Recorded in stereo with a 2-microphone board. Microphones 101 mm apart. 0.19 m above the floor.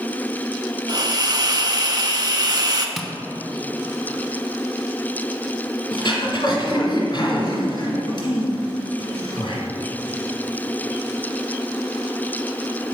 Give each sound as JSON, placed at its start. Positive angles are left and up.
{"t": 0.9, "sound": "a hiss", "side_deg": -45, "distance_m": 0.6}
{"t": 3.0, "sound": "tapping", "side_deg": 0, "distance_m": 0.5}
{"t": 5.9, "sound": "throat clearing", "side_deg": 50, "distance_m": 1.6}